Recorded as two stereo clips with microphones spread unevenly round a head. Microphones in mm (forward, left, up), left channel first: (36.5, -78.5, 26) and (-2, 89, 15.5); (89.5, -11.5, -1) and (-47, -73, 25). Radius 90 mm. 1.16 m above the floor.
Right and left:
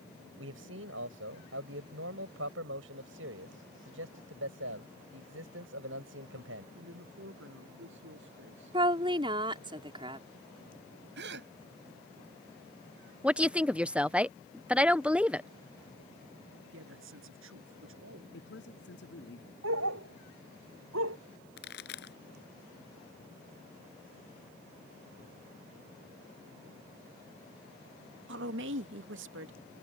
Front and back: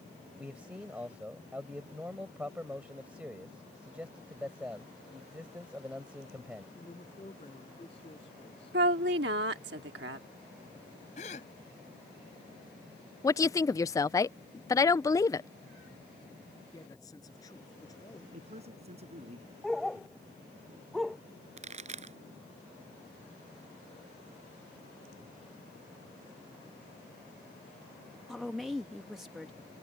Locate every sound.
0.4 s a man speaking: 125° left
6.8 s a woman speaking: 85° left
8.7 s a woman speaking: 170° left
11.2 s a gasp: 80° left
13.2 s a woman speaking: 30° left
16.7 s a man speaking: 95° left
18.3 s a man speaking: 110° right
19.6 s a dog barking: 115° left
21.6 s a pop: 115° right
28.3 s a woman speaking: 115° left